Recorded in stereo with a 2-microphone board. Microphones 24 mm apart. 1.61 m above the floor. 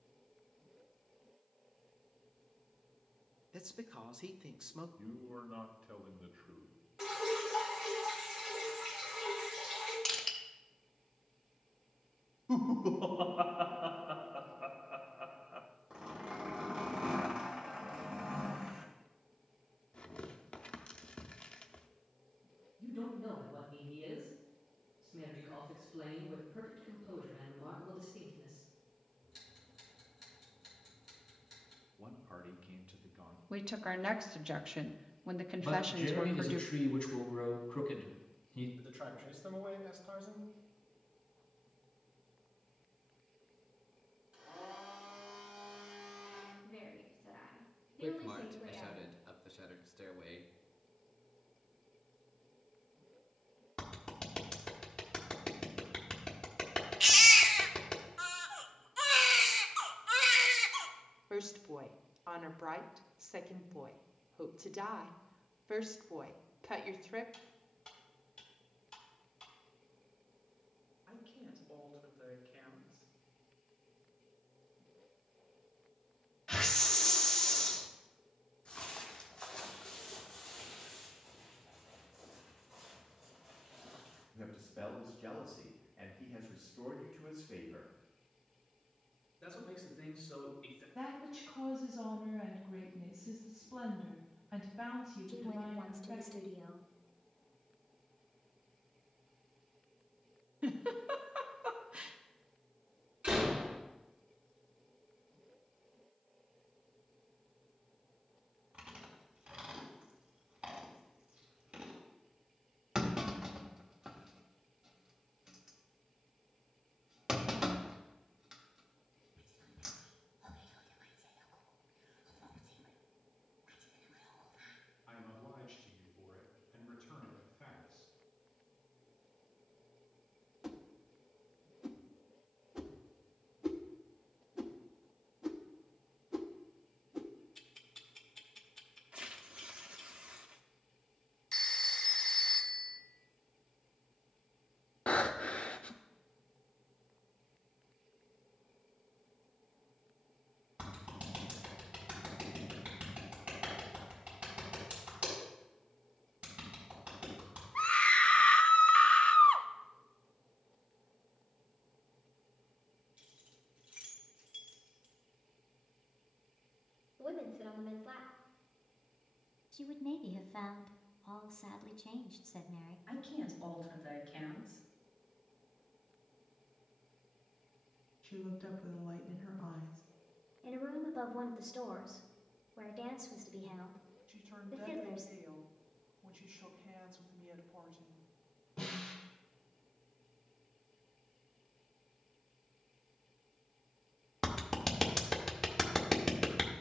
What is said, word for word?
That's because he thinks smoke... You are not telling the truth. You don't know what Amy is? Smerdikov explained with perfect composure and remarkable distinctness. One party came to the gaunt. We took our next ejection when the confessions but Jeremy were produced. Is a tree which will grow crooked. He... Did the tribe chase them away? Asked Tarzan. Very, said I. The Quick, Mart, I shouted up the shuttered stairway. First boy, honor bright. Second boy, hope to die. First boy, cut your throat. I can't alter the accounts. You have dispelled his jealousy, and he has restored you to his favor. That's what makes the thing so effective. That which causes honor and greatness is the splendor and bounty of the divine once to the studio. I am obliged to you for it, and return it with thanks. Women sit on the men's lap. She would maybe have found all sadly changed, said Mary. I can't alter the accounts. She looked up with a light in her eyes. In a room above one of the stores, where a dance was to be held, she turned deadly pale when she shook hands with me at parting.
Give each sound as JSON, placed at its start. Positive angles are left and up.
{"t": 3.5, "sound": "a man speaking", "side_deg": -35, "distance_m": 0.5}
{"t": 5.0, "sound": "a man speaking", "side_deg": -50, "distance_m": 1.4}
{"t": 7.0, "sound": "dripping", "side_deg": -25, "distance_m": 4.5}
{"t": 10.1, "sound": "crushing", "side_deg": 5, "distance_m": 1.1}
{"t": 12.5, "sound": "laughter", "side_deg": -35, "distance_m": 1.0}
{"t": 15.9, "sound": "a zipper", "side_deg": -40, "distance_m": 2.5}
{"t": 19.9, "sound": "tearing paper", "side_deg": 50, "distance_m": 0.6}
{"t": 22.8, "sound": "a man speaking", "side_deg": -20, "distance_m": 4.0}
{"t": 29.2, "sound": "ticking", "side_deg": -5, "distance_m": 4.5}
{"t": 32.0, "sound": "a man speaking", "side_deg": -75, "distance_m": 1.0}
{"t": 33.5, "sound": "a woman speaking", "side_deg": -30, "distance_m": 0.7}
{"t": 35.6, "sound": "a man speaking", "side_deg": 45, "distance_m": 3.5}
{"t": 38.8, "sound": "a man speaking", "side_deg": -60, "distance_m": 3.0}
{"t": 44.3, "sound": "a blender", "side_deg": -50, "distance_m": 3.5}
{"t": 46.6, "sound": "a woman speaking", "side_deg": 45, "distance_m": 3.0}
{"t": 48.0, "sound": "a man speaking", "side_deg": -10, "distance_m": 1.0}
{"t": 53.8, "sound": "a clap", "side_deg": 30, "distance_m": 1.1}
{"t": 57.0, "sound": "a baby crying", "side_deg": -10, "distance_m": 0.6}
{"t": 61.3, "sound": "a woman speaking", "side_deg": -25, "distance_m": 0.7}
{"t": 67.3, "sound": "cutlery clinking", "side_deg": 30, "distance_m": 1.9}
{"t": 71.1, "sound": "a woman speaking", "side_deg": -65, "distance_m": 4.5}
{"t": 76.5, "sound": "a hiss", "side_deg": 20, "distance_m": 1.0}
{"t": 78.7, "sound": "footsteps", "side_deg": 40, "distance_m": 3.0}
{"t": 84.3, "sound": "a man speaking", "side_deg": -20, "distance_m": 1.8}
{"t": 89.4, "sound": "a man speaking", "side_deg": 30, "distance_m": 4.0}
{"t": 91.0, "sound": "a woman speaking", "side_deg": -15, "distance_m": 1.7}
{"t": 95.3, "sound": "a woman speaking", "side_deg": 0, "distance_m": 1.5}
{"t": 100.6, "sound": "a giggle", "side_deg": -65, "distance_m": 0.8}
{"t": 103.2, "sound": "a door slam", "side_deg": -70, "distance_m": 2.5}
{"t": 108.7, "sound": "chewing", "side_deg": -65, "distance_m": 3.0}
{"t": 113.0, "sound": "a clunk", "side_deg": -30, "distance_m": 1.1}
{"t": 119.4, "sound": "whispering", "side_deg": -40, "distance_m": 0.7}
{"t": 125.1, "sound": "a man speaking", "side_deg": 25, "distance_m": 3.5}
{"t": 130.6, "sound": "a whoosh", "side_deg": -20, "distance_m": 0.7}
{"t": 137.6, "sound": "ticking", "side_deg": 10, "distance_m": 1.0}
{"t": 139.1, "sound": "tearing paper", "side_deg": -55, "distance_m": 0.7}
{"t": 141.5, "sound": "a phone ringing", "side_deg": 30, "distance_m": 0.6}
{"t": 145.1, "sound": "breathing", "side_deg": 65, "distance_m": 0.5}
{"t": 150.8, "sound": "a clap", "side_deg": -70, "distance_m": 4.0}
{"t": 157.8, "sound": "a scream", "side_deg": 55, "distance_m": 0.5}
{"t": 163.2, "sound": "keys jangling", "side_deg": -60, "distance_m": 1.3}
{"t": 167.2, "sound": "a woman speaking", "side_deg": -70, "distance_m": 1.5}
{"t": 169.7, "sound": "a woman speaking", "side_deg": 30, "distance_m": 0.7}
{"t": 173.1, "sound": "a woman speaking", "side_deg": 20, "distance_m": 4.5}
{"t": 178.2, "sound": "a woman speaking", "side_deg": 40, "distance_m": 3.5}
{"t": 180.6, "sound": "a woman speaking", "side_deg": -20, "distance_m": 2.0}
{"t": 184.3, "sound": "a woman speaking", "side_deg": -65, "distance_m": 1.7}
{"t": 188.8, "sound": "a snare drum", "side_deg": 20, "distance_m": 3.5}
{"t": 194.4, "sound": "a clap", "side_deg": 5, "distance_m": 0.9}